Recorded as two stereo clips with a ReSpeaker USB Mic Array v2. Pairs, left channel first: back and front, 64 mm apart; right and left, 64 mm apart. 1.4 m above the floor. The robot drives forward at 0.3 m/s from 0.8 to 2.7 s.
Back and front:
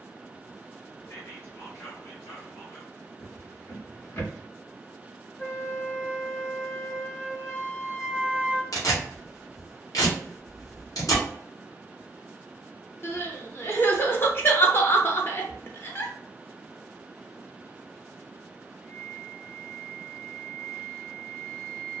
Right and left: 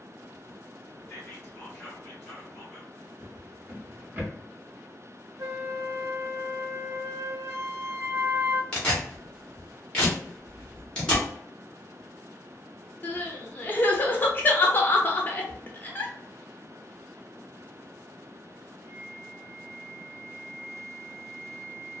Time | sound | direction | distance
1.1 | whispering | 140° right | 0.8 m
3.2 | a drawer | 150° left | 1.2 m
5.4 | a flute | 130° left | 0.5 m
8.7 | tearing paper | 165° right | 1.1 m
13.0 | crying | 140° right | 0.5 m
18.9 | a flute | 145° right | 1.2 m